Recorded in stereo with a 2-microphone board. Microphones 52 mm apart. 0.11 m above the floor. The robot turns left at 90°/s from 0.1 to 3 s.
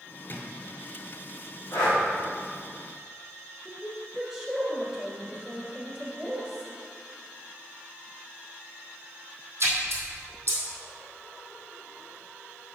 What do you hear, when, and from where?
0.3 s a drawer: 40° left (ahead or behind), 1.2 m
1.7 s breathing: 105° left, 3 m; by 2.0 s 75° left, 3 m
3.6 s a woman speaking: centre (ahead or behind), 1.8 m
9.6 s a splash: 50° right (ahead or behind), 2.5 m